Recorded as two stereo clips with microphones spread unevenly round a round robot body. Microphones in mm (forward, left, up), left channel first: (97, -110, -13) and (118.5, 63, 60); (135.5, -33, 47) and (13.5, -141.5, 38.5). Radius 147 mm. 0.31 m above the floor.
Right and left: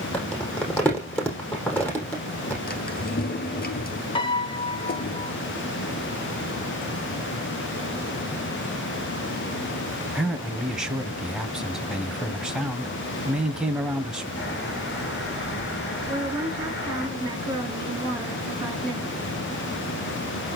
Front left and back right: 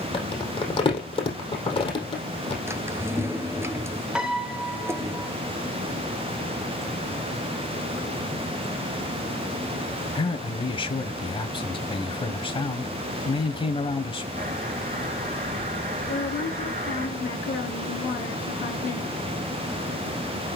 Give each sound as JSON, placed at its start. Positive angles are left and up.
{"t": 0.1, "sound": "crumpling", "azimuth_deg": -15, "distance_m": 4.5}
{"t": 2.7, "sound": "a drawer", "azimuth_deg": -65, "distance_m": 1.6}
{"t": 4.2, "sound": "a piano", "azimuth_deg": -55, "distance_m": 1.9}
{"t": 10.2, "sound": "a man speaking", "azimuth_deg": -15, "distance_m": 1.9}
{"t": 14.4, "sound": "a bird", "azimuth_deg": -115, "distance_m": 4.0}
{"t": 16.1, "sound": "a woman speaking", "azimuth_deg": 10, "distance_m": 5.0}